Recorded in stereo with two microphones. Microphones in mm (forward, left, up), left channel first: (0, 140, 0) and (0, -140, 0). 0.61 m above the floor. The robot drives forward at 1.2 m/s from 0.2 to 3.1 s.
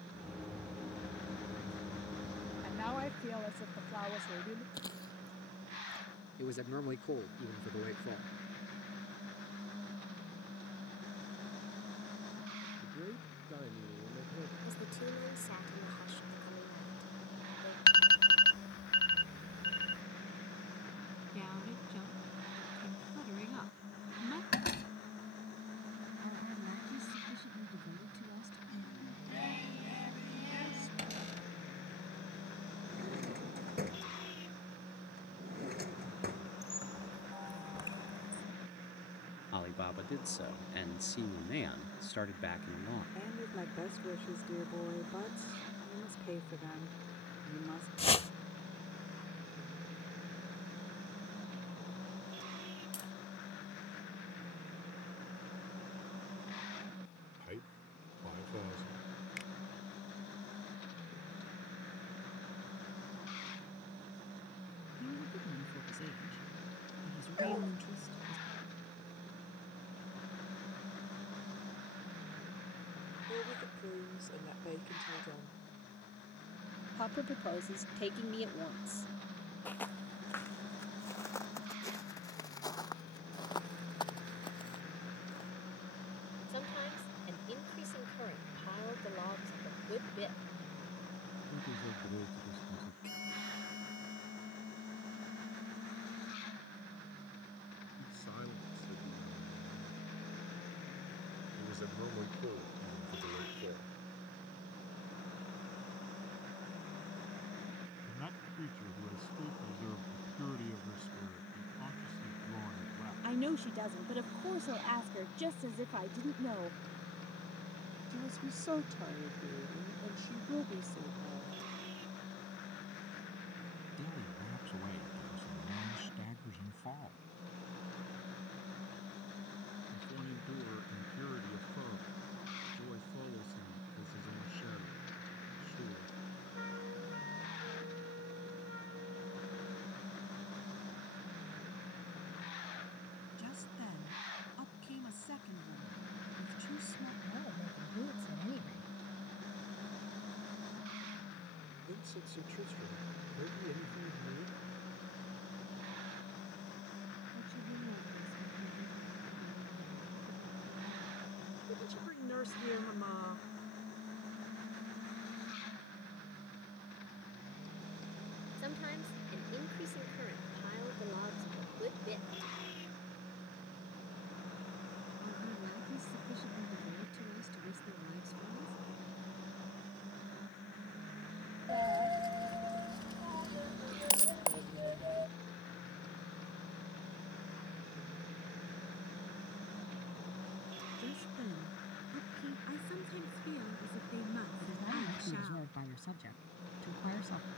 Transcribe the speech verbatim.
And now I feel as if the flowers were really... It was abnormally cold, even for the late fall. The great dining room at home. As the two men sat in the hush of the coming night, down it jumped, came fluttering up. Are our lackeys sufficiently devoted to us to yes. Ali Baba did so, and seeing a man, started backing along. And with my best wishes, dear boy, but you must pay for them. You must. Pipe, five thousand. He was a good man for his age, but his real interest was... Here with the prunes and that bacon till done. Papa proposes taking me at once. Sometimes an increasing current piled the logs up a good bit. Silence. It was abnormally cold. For the late fall. And that creature who has still preserved the purity of her spirit and consciously drawn it back. I know she doesn't, but of course I'll ask her, just as if I didn't know. She must be so tired, baby, and she will be so tired. Dilly raps away at those, and the man staggers and falls. If one endure impurity of foe, joy follows him as his own shadow. Sure. Just then, up came a second woman with two small making boots at any rate. Then said Sir Tristram, heard you anything of me? What should we know? Didn't you bring Nurse here, Mama? Sometimes an increasing current piled the logs up a good bit. Are our lackeys sufficiently devoted to us to risk their lives for us? Just then, up came, I sometimes feel as if they must, it is not enough to be absorbed by your subject, to acquire self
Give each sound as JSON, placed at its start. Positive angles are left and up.
{"t": 2.6, "sound": "a woman speaking", "side_deg": 0}
{"t": 4.7, "sound": "chewing", "side_deg": 15}
{"t": 6.4, "sound": "a man speaking", "side_deg": 50}
{"t": 12.8, "sound": "a man speaking", "side_deg": -15}
{"t": 14.7, "sound": "a woman speaking", "side_deg": 75}
{"t": 17.9, "sound": "an alarm", "side_deg": 15}
{"t": 21.3, "sound": "a woman speaking", "side_deg": 5}
{"t": 24.5, "sound": "a door slam", "side_deg": 35}
{"t": 26.2, "sound": "a woman speaking", "side_deg": -35}
{"t": 28.7, "sound": "singing", "side_deg": 65}
{"t": 31.0, "sound": "a cupboard door", "side_deg": -25}
{"t": 32.9, "sound": "a drawer", "side_deg": -35}
{"t": 36.6, "sound": "a squeak", "side_deg": -15}
{"t": 39.5, "sound": "a man speaking", "side_deg": 40}
{"t": 43.1, "sound": "a woman speaking", "side_deg": 5}
{"t": 48.0, "sound": "a whoosh", "side_deg": 20}
{"t": 52.9, "sound": "tapping", "side_deg": 15}
{"t": 57.4, "sound": "a man speaking", "side_deg": -30}
{"t": 59.4, "sound": "a finger snap", "side_deg": 0}
{"t": 65.0, "sound": "a woman speaking", "side_deg": 25}
{"t": 67.4, "sound": "a dog barking", "side_deg": -15}
{"t": 73.3, "sound": "a woman speaking", "side_deg": 25}
{"t": 77.0, "sound": "a woman speaking", "side_deg": 20}
{"t": 79.7, "sound": "footsteps", "side_deg": 5}
{"t": 86.5, "sound": "a woman speaking", "side_deg": 25}
{"t": 91.5, "sound": "a man speaking", "side_deg": 70}
{"t": 93.0, "sound": "a violin", "side_deg": 85}
{"t": 98.0, "sound": "a man speaking", "side_deg": 70}
{"t": 101.6, "sound": "a man speaking", "side_deg": -65}
{"t": 108.0, "sound": "a man speaking", "side_deg": 5}
{"t": 113.2, "sound": "a woman speaking", "side_deg": -25}
{"t": 118.1, "sound": "a woman speaking", "side_deg": -15}
{"t": 124.0, "sound": "a man speaking", "side_deg": 25}
{"t": 129.9, "sound": "a man speaking", "side_deg": 60}
{"t": 136.5, "sound": "a flute", "side_deg": -45}
{"t": 143.4, "sound": "a woman speaking", "side_deg": 60}
{"t": 147.2, "sound": "a woman speaking", "side_deg": 30}
{"t": 151.9, "sound": "a man speaking", "side_deg": -65}
{"t": 157.3, "sound": "a woman speaking", "side_deg": -75}
{"t": 161.7, "sound": "a woman speaking", "side_deg": 70}
{"t": 168.6, "sound": "a woman speaking", "side_deg": -35}
{"t": 175.2, "sound": "a woman speaking", "side_deg": -35}
{"t": 181.7, "sound": "a dropped coin", "side_deg": -15}
{"t": 191.0, "sound": "a woman speaking", "side_deg": -50}
{"t": 192.7, "sound": "a woman speaking", "side_deg": 40}
{"t": 194.6, "sound": "a man speaking", "side_deg": 45}